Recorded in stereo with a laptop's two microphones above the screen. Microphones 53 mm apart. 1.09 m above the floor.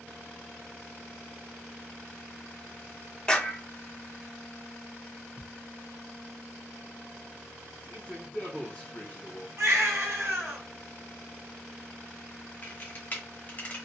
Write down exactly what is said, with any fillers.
Eating double, screams the wolf.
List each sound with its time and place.
3.3 s a clap: 15° left (ahead or behind), 0.7 m
5.4 s ticking: 15° left (ahead or behind), 0.7 m
7.8 s a man speaking: 15° left (ahead or behind), 1.2 m
9.6 s a baby crying: 60° right (ahead or behind), 1.1 m
12.6 s a camera shutter: 30° left (ahead or behind), 0.7 m